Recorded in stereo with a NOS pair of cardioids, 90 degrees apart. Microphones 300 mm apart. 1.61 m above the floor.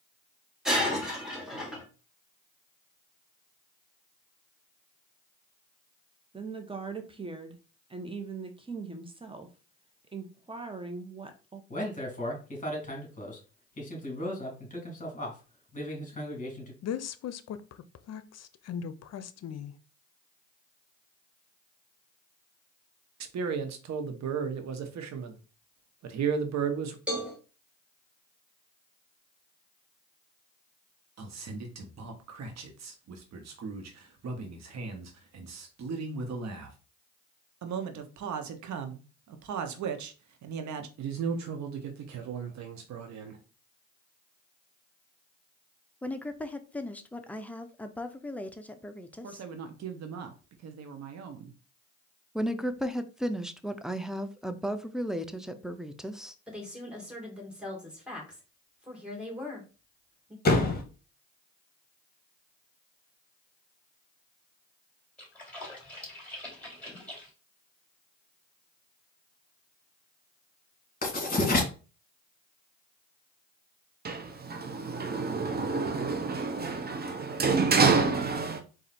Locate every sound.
0.7 s breaking glass: straight ahead, 2 m
6.3 s a woman speaking: 20° right, 1.1 m
11.7 s a man speaking: 25° left, 3 m
16.8 s a woman speaking: 55° left, 0.6 m
23.2 s a man speaking: 65° right, 1.0 m
27.1 s a cowbell: 5° right, 1.8 m
31.2 s a man speaking: 60° right, 1.2 m
37.6 s a man speaking: 70° right, 0.9 m
41.0 s a man speaking: 65° right, 0.8 m
46.0 s a woman speaking: 5° left, 0.7 m
49.2 s a woman speaking: 60° right, 0.8 m
52.4 s a woman speaking: straight ahead, 0.6 m
56.5 s a woman speaking: 5° right, 2.5 m
60.5 s a door slam: 30° left, 1.4 m
65.2 s a splash: 5° left, 3.5 m
71.0 s writing: 30° left, 2.5 m
74.0 s a sliding door: 35° right, 0.8 m